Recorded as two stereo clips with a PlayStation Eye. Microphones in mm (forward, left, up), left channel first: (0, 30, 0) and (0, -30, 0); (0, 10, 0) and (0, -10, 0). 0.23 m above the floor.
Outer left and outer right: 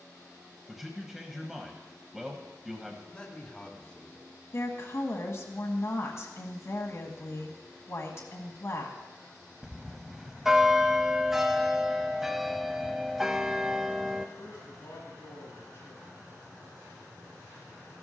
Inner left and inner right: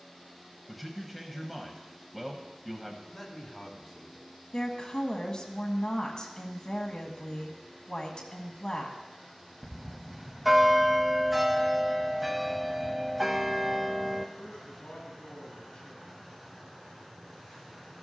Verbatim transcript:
But should you change your mind, well, you'll have. Let me have some. Their colors were not invariably white and black.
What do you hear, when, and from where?
0.7 s a man speaking: 10° right (ahead or behind), 1.2 m
3.1 s a man speaking: 20° left (ahead or behind), 2 m
4.5 s a woman speaking: 45° left (ahead or behind), 1.7 m
9.6 s a bell: 5° right (ahead or behind), 0.5 m
14.4 s a man speaking: 40° left (ahead or behind), 6.5 m